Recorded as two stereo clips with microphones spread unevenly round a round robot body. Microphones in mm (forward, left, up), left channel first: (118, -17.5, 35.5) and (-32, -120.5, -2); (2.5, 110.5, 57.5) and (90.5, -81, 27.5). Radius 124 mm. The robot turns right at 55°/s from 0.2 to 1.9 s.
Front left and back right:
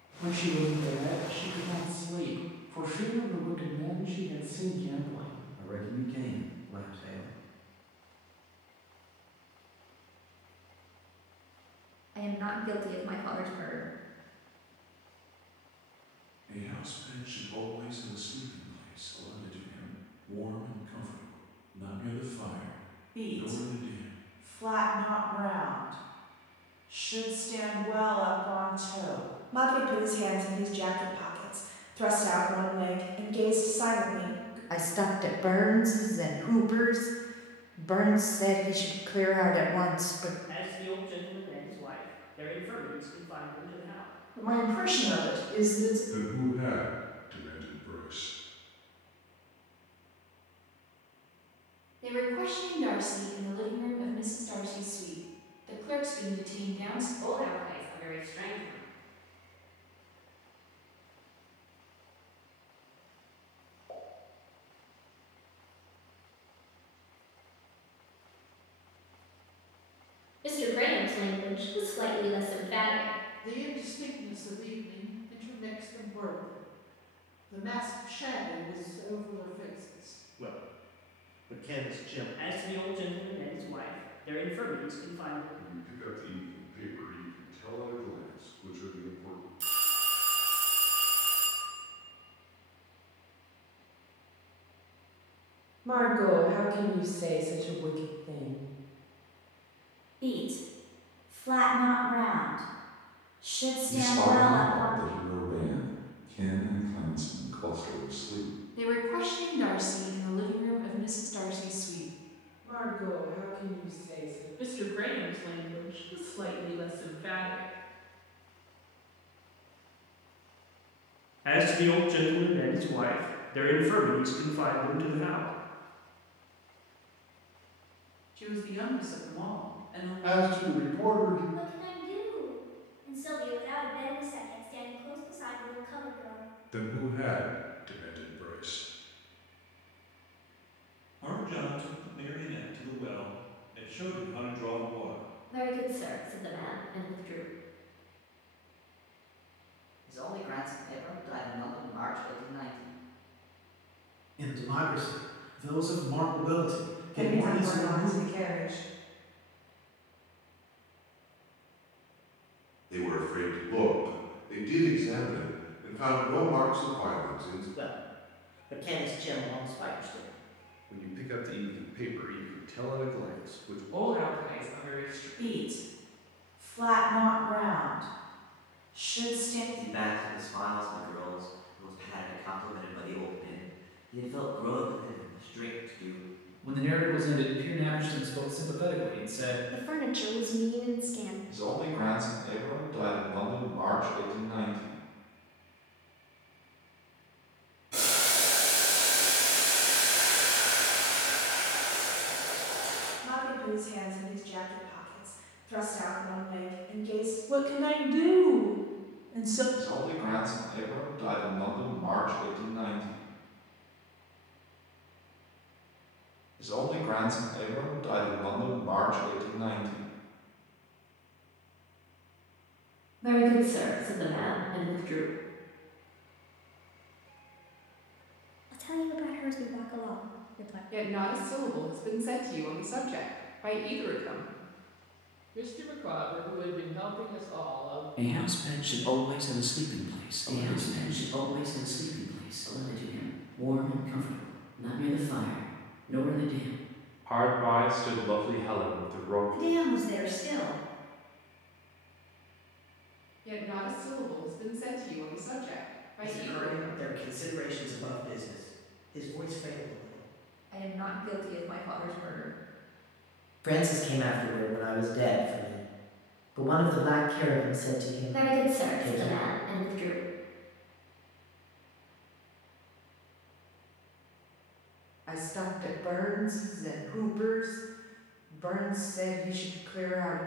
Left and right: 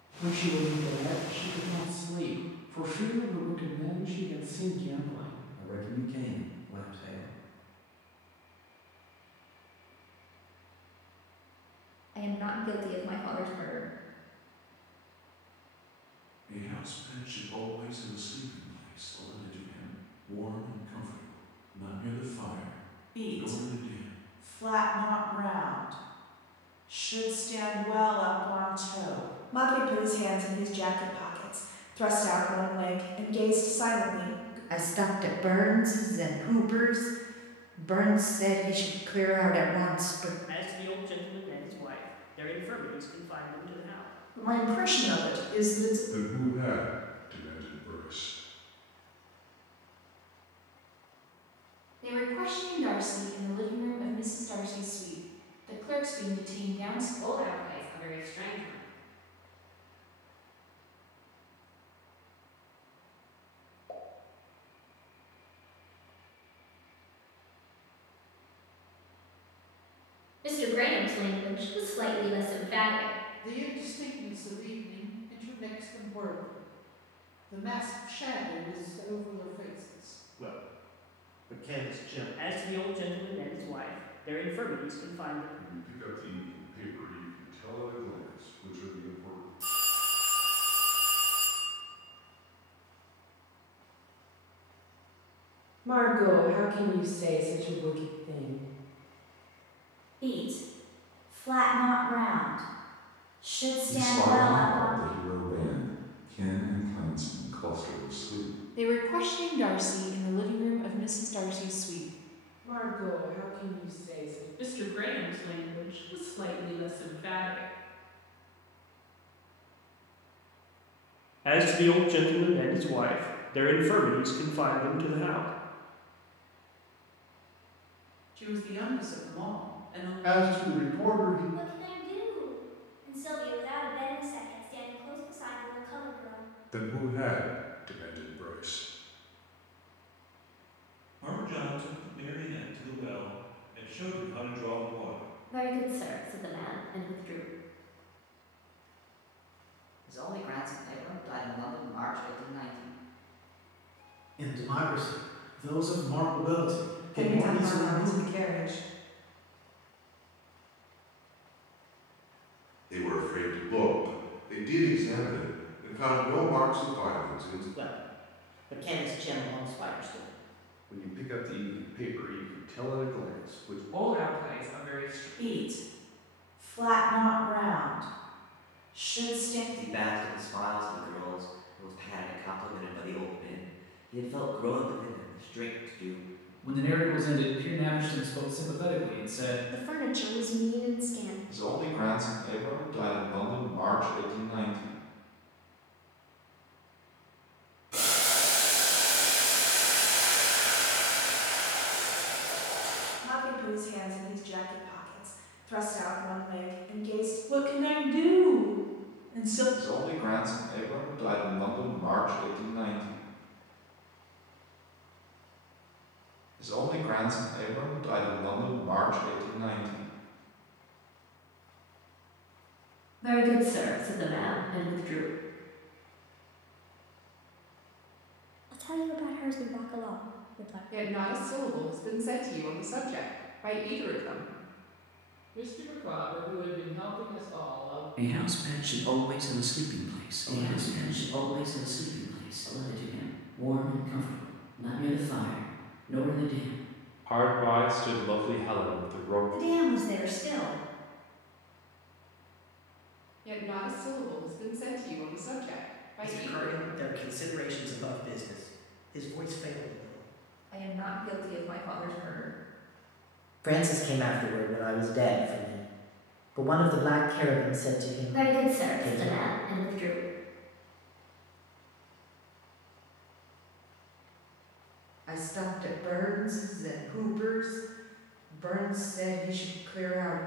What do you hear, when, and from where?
0.2 s a woman speaking: 165° right, 1.4 m; by 5.5 s 75° right, 1.4 m
5.6 s a man speaking: 155° left, 0.9 m
12.2 s a woman speaking: straight behind, 0.5 m
16.5 s a man speaking: 165° right, 1.4 m
23.1 s a woman speaking: 150° left, 0.7 m
29.5 s a woman speaking: 175° right, 0.6 m
34.7 s a woman speaking: 45° right, 0.7 m
40.5 s a man speaking: 125° left, 0.7 m
44.4 s a woman speaking: 140° left, 0.8 m
46.1 s a man speaking: 45° left, 1.3 m
52.0 s a woman speaking: 110° right, 1.7 m
57.2 s a woman speaking: 170° right, 1.7 m
63.9 s a pop: 90° left, 0.7 m
70.4 s a woman speaking: 25° right, 1.4 m
73.4 s a man speaking: 65° left, 0.9 m
80.4 s a man speaking: 140° right, 1.2 m
82.4 s a man speaking: 35° left, 0.9 m
85.6 s a man speaking: 5° right, 1.9 m
89.6 s a phone ringing: 140° right, 0.7 m
95.8 s a woman speaking: 95° right, 1.1 m
100.2 s a woman speaking: 135° right, 1.9 m
103.9 s a man speaking: 115° right, 2.0 m
108.8 s a woman speaking: 55° left, 0.6 m
112.6 s a woman speaking: 70° left, 1.7 m
114.6 s a woman speaking: 140° left, 1.1 m
121.5 s a man speaking: 45° left, 0.6 m
128.4 s a woman speaking: 10° right, 1.4 m
130.2 s a man speaking: 95° right, 1.2 m
131.5 s a woman speaking: straight ahead, 1.8 m
136.7 s a man speaking: 35° left, 0.7 m
141.2 s a man speaking: 20° right, 1.6 m
145.5 s a woman speaking: 30° left, 0.8 m
150.1 s a man speaking: 75° left, 0.7 m
154.4 s a man speaking: 150° right, 1.7 m
157.2 s a woman speaking: 120° left, 1.0 m
162.9 s a man speaking: 70° left, 1.3 m
167.8 s a man speaking: 5° right, 1.1 m
170.9 s a man speaking: 145° right, 0.6 m
173.9 s a woman speaking: 125° right, 1.9 m
175.4 s a woman speaking: 150° right, 1.8 m
179.7 s a man speaking: 60° left, 0.7 m
186.6 s a man speaking: 170° right, 0.9 m
189.7 s a woman speaking: 105° right, 0.5 m
191.5 s a man speaking: 165° left, 1.1 m
197.9 s boiling: 115° right, 1.9 m
203.2 s a woman speaking: 95° left, 1.2 m
207.5 s a woman speaking: 90° right, 0.7 m
209.7 s a man speaking: 175° left, 1.5 m
216.6 s a man speaking: 30° right, 1.0 m
223.2 s a woman speaking: 145° left, 1.2 m
228.7 s a woman speaking: 10° right, 0.5 m
230.9 s a woman speaking: 105° right, 0.6 m
235.6 s a woman speaking: 115° right, 0.6 m
238.2 s a man speaking: 35° right, 0.6 m
240.5 s a man speaking: 160° right, 1.6 m
247.3 s a man speaking: 145° left, 0.6 m
249.5 s a woman speaking: 5° left, 1.7 m
253.4 s a woman speaking: 50° left, 1.2 m
256.2 s a man speaking: 95° left, 0.7 m
260.7 s a woman speaking: 165° right, 1.9 m
263.6 s a man speaking: 35° left, 0.9 m
268.3 s a woman speaking: 110° right, 1.3 m
275.3 s a woman speaking: 50° right, 0.9 m